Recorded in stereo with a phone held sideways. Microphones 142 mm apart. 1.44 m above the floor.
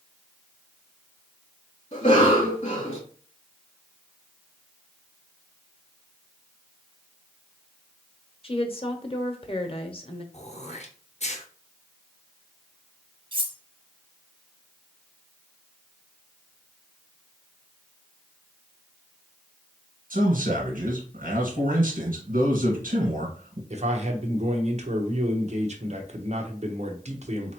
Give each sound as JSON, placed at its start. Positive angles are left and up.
{"t": 1.9, "sound": "a cough", "side_deg": 45, "distance_m": 2.5}
{"t": 8.4, "sound": "a woman speaking", "side_deg": 40, "distance_m": 0.7}
{"t": 10.3, "sound": "throat clearing", "side_deg": 55, "distance_m": 0.7}
{"t": 13.3, "sound": "cutlery clinking", "side_deg": -35, "distance_m": 0.6}
{"t": 20.1, "sound": "a man speaking", "side_deg": -80, "distance_m": 1.6}
{"t": 23.7, "sound": "a man speaking", "side_deg": -55, "distance_m": 0.9}